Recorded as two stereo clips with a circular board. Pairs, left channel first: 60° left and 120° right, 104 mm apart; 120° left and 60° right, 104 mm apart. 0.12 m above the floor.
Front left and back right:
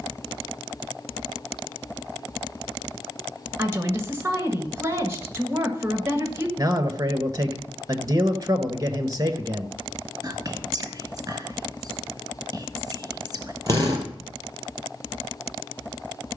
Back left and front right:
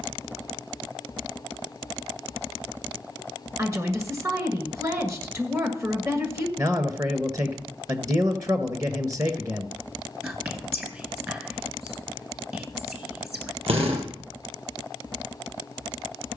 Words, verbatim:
I joined a society, pledged to work for a better future. Now I'm afraid it will take a deal of trouble to get him safe again. Look into its eyes. It sees what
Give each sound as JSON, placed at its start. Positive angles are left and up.
{"t": 3.6, "sound": "a woman speaking", "azimuth_deg": -85, "distance_m": 1.8}
{"t": 6.6, "sound": "a man speaking", "azimuth_deg": -90, "distance_m": 1.4}
{"t": 10.2, "sound": "whispering", "azimuth_deg": -110, "distance_m": 1.4}
{"t": 13.7, "sound": "a drill", "azimuth_deg": -70, "distance_m": 2.5}